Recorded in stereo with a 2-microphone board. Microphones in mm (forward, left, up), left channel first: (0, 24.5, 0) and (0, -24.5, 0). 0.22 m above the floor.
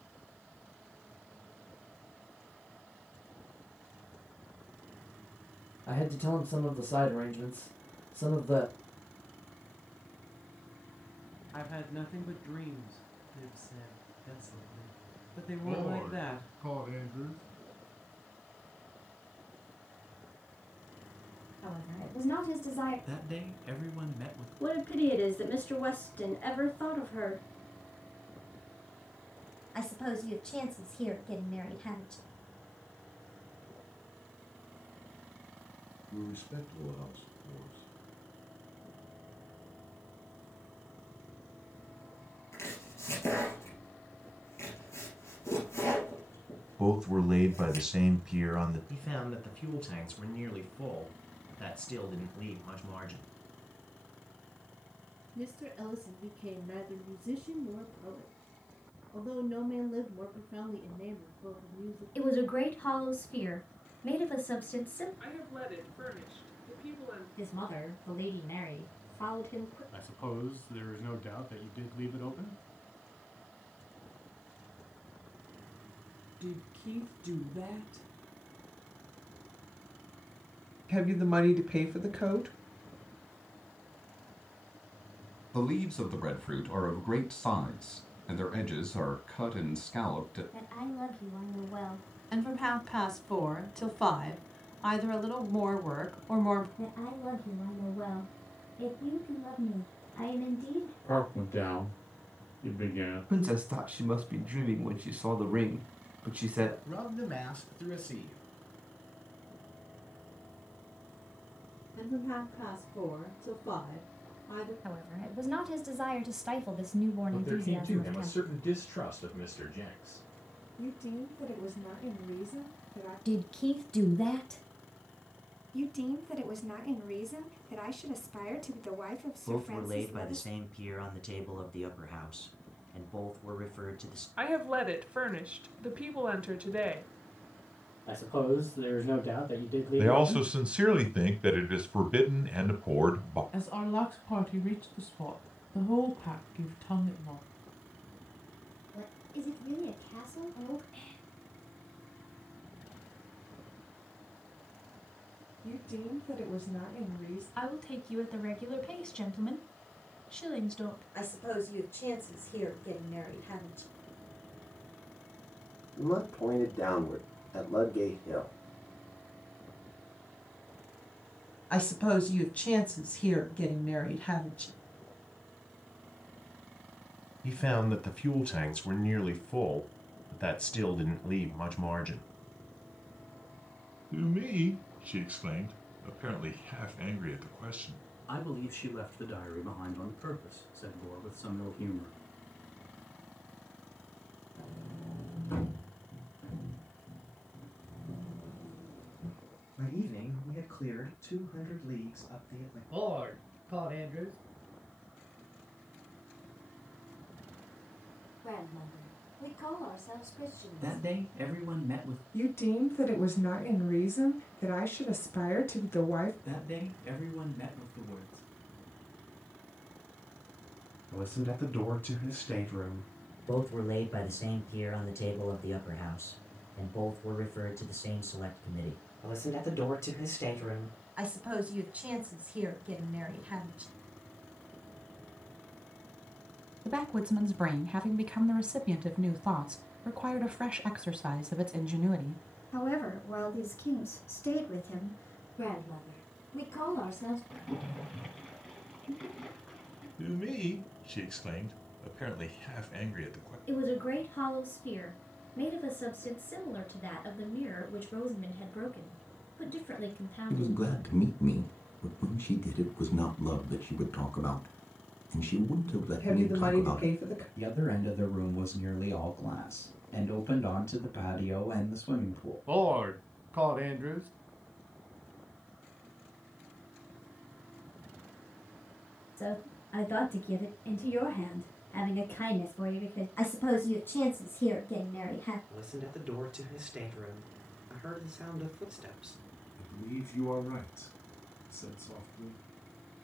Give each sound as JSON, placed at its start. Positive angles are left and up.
{"t": 5.9, "sound": "a man speaking", "side_deg": 50, "distance_m": 4.0}
{"t": 11.5, "sound": "a woman speaking", "side_deg": 30, "distance_m": 1.3}
{"t": 15.7, "sound": "a man speaking", "side_deg": -5, "distance_m": 1.9}
{"t": 21.6, "sound": "a woman speaking", "side_deg": 75, "distance_m": 4.5}
{"t": 23.1, "sound": "a man speaking", "side_deg": -10, "distance_m": 2.0}
{"t": 24.6, "sound": "a woman speaking", "side_deg": 35, "distance_m": 3.0}
{"t": 29.7, "sound": "a woman speaking", "side_deg": 15, "distance_m": 1.4}
{"t": 36.1, "sound": "a man speaking", "side_deg": 45, "distance_m": 4.0}
{"t": 42.5, "sound": "chopping", "side_deg": 70, "distance_m": 6.0}
{"t": 46.8, "sound": "a man speaking", "side_deg": -15, "distance_m": 1.9}
{"t": 48.9, "sound": "a man speaking", "side_deg": 20, "distance_m": 3.0}
{"t": 55.4, "sound": "a woman speaking", "side_deg": -15, "distance_m": 3.0}
{"t": 62.1, "sound": "a woman speaking", "side_deg": 40, "distance_m": 1.1}
{"t": 65.2, "sound": "a woman speaking", "side_deg": 0, "distance_m": 3.5}
{"t": 67.4, "sound": "a woman speaking", "side_deg": 70, "distance_m": 4.0}
{"t": 69.9, "sound": "a man speaking", "side_deg": 35, "distance_m": 1.4}
{"t": 76.4, "sound": "a woman speaking", "side_deg": -35, "distance_m": 1.6}
{"t": 80.9, "sound": "a woman speaking", "side_deg": -15, "distance_m": 1.0}
{"t": 85.5, "sound": "a man speaking", "side_deg": 15, "distance_m": 2.0}
{"t": 90.5, "sound": "a woman speaking", "side_deg": 25, "distance_m": 1.5}
{"t": 92.3, "sound": "a woman speaking", "side_deg": 10, "distance_m": 1.5}
{"t": 96.8, "sound": "a woman speaking", "side_deg": 55, "distance_m": 2.5}
{"t": 101.0, "sound": "a man speaking", "side_deg": 70, "distance_m": 3.5}
{"t": 103.3, "sound": "a man speaking", "side_deg": -30, "distance_m": 1.9}
{"t": 106.8, "sound": "a man speaking", "side_deg": 25, "distance_m": 3.0}
{"t": 112.0, "sound": "a woman speaking", "side_deg": 70, "distance_m": 5.5}
{"t": 114.8, "sound": "a woman speaking", "side_deg": -10, "distance_m": 1.0}
{"t": 117.3, "sound": "a man speaking", "side_deg": 65, "distance_m": 4.5}
{"t": 120.8, "sound": "a woman speaking", "side_deg": 70, "distance_m": 4.0}
{"t": 123.2, "sound": "a woman speaking", "side_deg": 15, "distance_m": 1.0}
{"t": 125.7, "sound": "a woman speaking", "side_deg": 0, "distance_m": 1.9}
{"t": 129.5, "sound": "a man speaking", "side_deg": 15, "distance_m": 1.9}
{"t": 134.4, "sound": "a woman speaking", "side_deg": -25, "distance_m": 1.0}
{"t": 138.1, "sound": "a man speaking", "side_deg": 70, "distance_m": 6.0}
{"t": 140.0, "sound": "a man speaking", "side_deg": -25, "distance_m": 1.0}
{"t": 143.5, "sound": "a woman speaking", "side_deg": 40, "distance_m": 1.2}
{"t": 148.9, "sound": "a woman speaking", "side_deg": 65, "distance_m": 5.0}
{"t": 150.9, "sound": "whispering", "side_deg": 15, "distance_m": 2.5}
{"t": 155.6, "sound": "a woman speaking", "side_deg": 45, "distance_m": 2.5}
{"t": 157.6, "sound": "a woman speaking", "side_deg": 20, "distance_m": 1.7}
{"t": 161.1, "sound": "a woman speaking", "side_deg": 55, "distance_m": 5.5}
{"t": 166.0, "sound": "a man speaking", "side_deg": 75, "distance_m": 6.0}
{"t": 171.7, "sound": "a woman speaking", "side_deg": 25, "distance_m": 1.6}
{"t": 177.4, "sound": "a man speaking", "side_deg": 25, "distance_m": 1.5}
{"t": 184.1, "sound": "a man speaking", "side_deg": -30, "distance_m": 1.6}
{"t": 188.3, "sound": "a man speaking", "side_deg": 60, "distance_m": 3.0}
{"t": 194.6, "sound": "a sliding door", "side_deg": 55, "distance_m": 2.5}
{"t": 199.8, "sound": "a man speaking", "side_deg": 70, "distance_m": 2.5}
{"t": 202.9, "sound": "a man speaking", "side_deg": -30, "distance_m": 3.5}
{"t": 208.4, "sound": "a woman speaking", "side_deg": 75, "distance_m": 6.0}
{"t": 210.8, "sound": "a man speaking", "side_deg": -55, "distance_m": 1.7}
{"t": 212.3, "sound": "a woman speaking", "side_deg": 55, "distance_m": 2.5}
{"t": 216.4, "sound": "a man speaking", "side_deg": 45, "distance_m": 4.0}
{"t": 221.1, "sound": "a man speaking", "side_deg": 40, "distance_m": 2.5}
{"t": 223.5, "sound": "a man speaking", "side_deg": 70, "distance_m": 5.0}
{"t": 229.2, "sound": "a man speaking", "side_deg": 75, "distance_m": 5.5}
{"t": 231.2, "sound": "a woman speaking", "side_deg": -30, "distance_m": 1.8}
{"t": 236.8, "sound": "a woman speaking", "side_deg": -25, "distance_m": 1.0}
{"t": 242.7, "sound": "a woman speaking", "side_deg": 60, "distance_m": 3.0}
{"t": 245.6, "sound": "a woman speaking", "side_deg": 70, "distance_m": 5.5}
{"t": 247.5, "sound": "a splash", "side_deg": 5, "distance_m": 1.9}
{"t": 250.2, "sound": "a man speaking", "side_deg": 15, "distance_m": 1.4}
{"t": 253.7, "sound": "a woman speaking", "side_deg": 45, "distance_m": 4.0}
{"t": 260.5, "sound": "a man speaking", "side_deg": 55, "distance_m": 2.0}
{"t": 266.2, "sound": "a woman speaking", "side_deg": 75, "distance_m": 4.5}
{"t": 267.6, "sound": "a man speaking", "side_deg": 70, "distance_m": 4.5}
{"t": 272.7, "sound": "a man speaking", "side_deg": -35, "distance_m": 1.2}
{"t": 279.4, "sound": "a woman speaking", "side_deg": 55, "distance_m": 4.0}
{"t": 283.4, "sound": "a woman speaking", "side_deg": 50, "distance_m": 1.7}
{"t": 285.7, "sound": "a man speaking", "side_deg": -15, "distance_m": 3.5}
{"t": 289.8, "sound": "a man speaking", "side_deg": 60, "distance_m": 4.0}